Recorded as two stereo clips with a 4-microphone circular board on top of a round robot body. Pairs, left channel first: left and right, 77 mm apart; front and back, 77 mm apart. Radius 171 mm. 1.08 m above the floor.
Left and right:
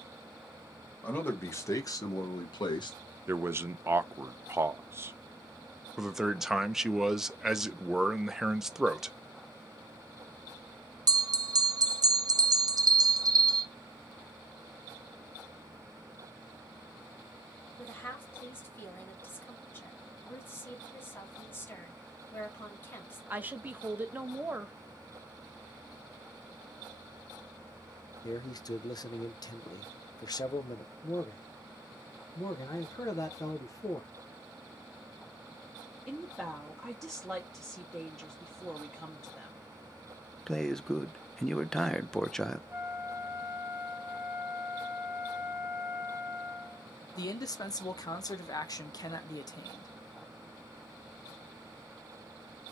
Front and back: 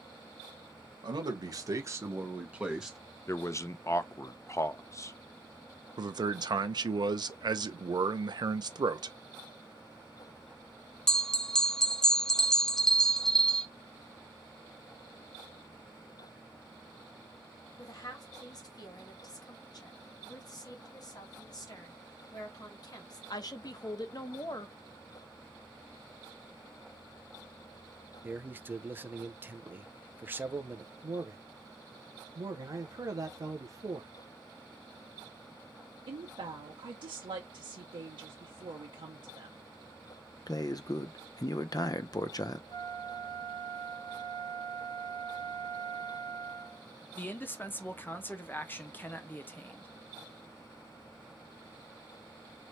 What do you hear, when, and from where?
1.0 s a man speaking: 160° left, 1.3 m; by 3.0 s 95° left, 1.5 m
3.3 s a man speaking: 40° right, 0.6 m
6.0 s a man speaking: 175° right, 0.7 m
11.1 s a bell: 80° right, 0.5 m
17.8 s a woman speaking: 30° left, 1.8 m
23.3 s a woman speaking: 25° right, 0.8 m
28.2 s a man speaking: 115° left, 0.6 m
31.0 s a man speaking: 135° left, 0.6 m
36.1 s a woman speaking: straight behind, 0.9 m
40.5 s a man speaking: 10° left, 0.6 m
42.7 s a flute: 20° right, 1.4 m
47.1 s a man speaking: 65° left, 0.8 m